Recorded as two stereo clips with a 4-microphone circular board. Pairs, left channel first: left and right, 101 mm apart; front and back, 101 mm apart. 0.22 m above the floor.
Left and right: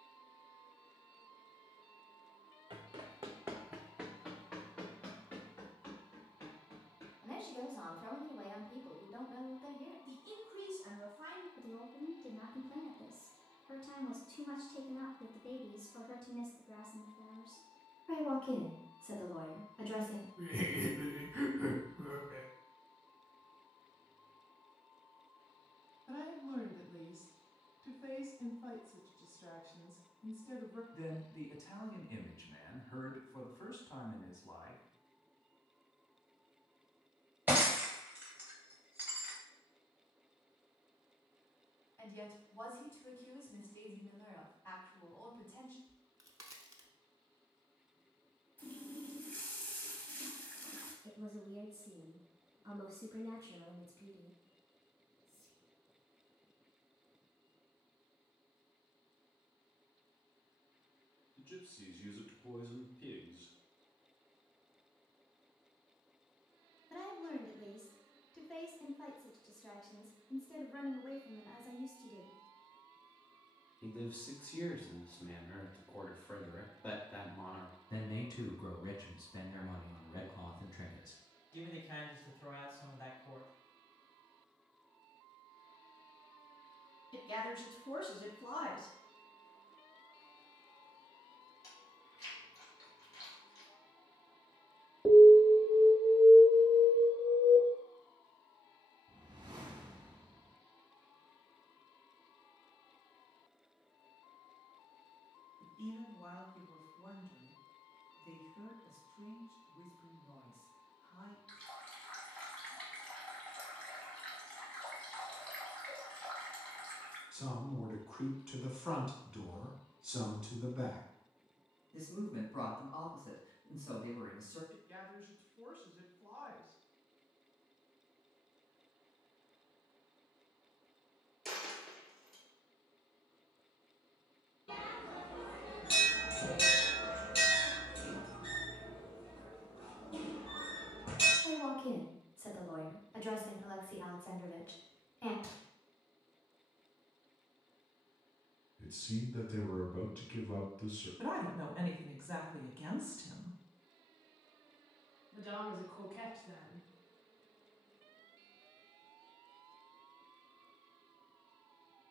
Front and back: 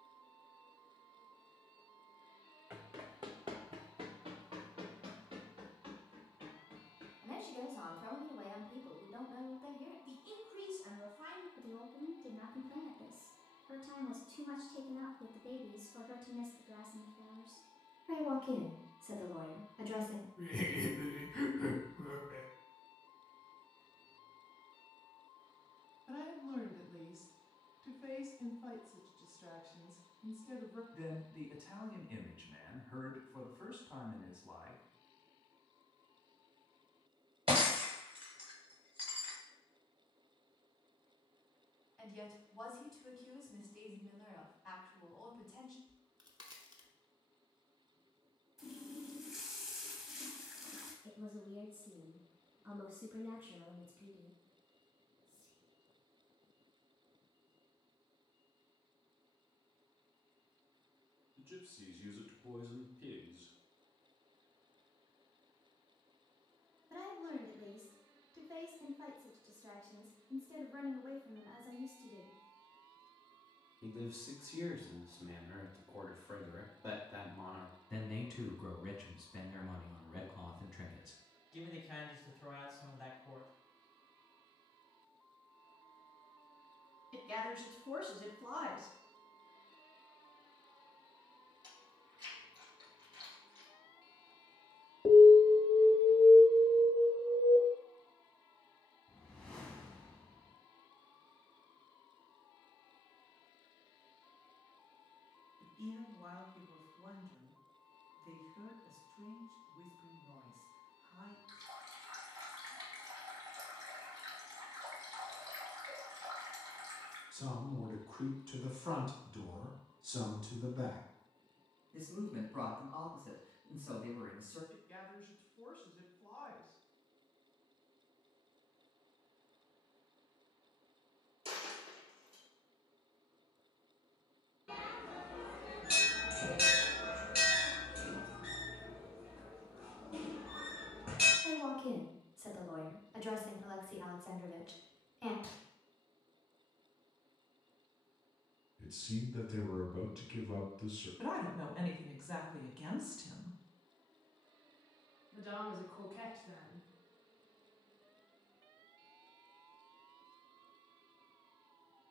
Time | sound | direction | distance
2.7 | running footsteps | 115° right | 0.7 m
7.2 | a woman speaking | 150° left | 1.4 m
10.1 | a woman speaking | 125° right | 1.6 m
11.6 | a woman speaking | 170° left | 1.9 m
18.1 | a woman speaking | 165° left | 2.0 m
20.4 | laughter | 65° right | 1.0 m
26.1 | a woman speaking | 95° left | 1.5 m
30.9 | a man speaking | 115° left | 1.1 m
37.5 | breaking glass | 160° right | 1.8 m
42.0 | a woman speaking | 80° left | 1.3 m
45.9 | a crack | 140° right | 0.5 m
48.6 | a running tap | 100° left | 0.7 m
51.0 | a woman speaking | 130° right | 1.7 m
55.2 | whispering | 175° left | 1.3 m
61.4 | a man speaking | 140° left | 1.2 m
66.9 | a woman speaking | 170° left | 1.1 m
73.8 | a man speaking | 155° left | 1.2 m
77.9 | a man speaking | 95° left | 1.4 m
81.5 | a man speaking | 90° left | 1.3 m
87.1 | a woman speaking | 105° left | 1.7 m
91.6 | chewing | 140° left | 1.9 m
95.0 | an alarm | 100° left | 0.6 m
99.1 | a whoosh | 80° right | 0.7 m
105.6 | a man speaking | 140° left | 1.4 m
111.5 | a running tap | 160° left | 1.0 m
117.3 | a man speaking | 170° right | 1.6 m
121.9 | a woman speaking | 115° left | 1.5 m
124.7 | a woman speaking | 50° right | 1.0 m
131.4 | a dropped coin | straight behind | 1.2 m
134.7 | a bell | 105° left | 1.9 m
141.4 | a woman speaking | 95° left | 1.2 m
145.4 | crumpling | 55° right | 0.9 m
148.8 | a man speaking | 115° left | 1.1 m
151.2 | a woman speaking | 100° right | 1.2 m
155.3 | a woman speaking | 170° right | 1.2 m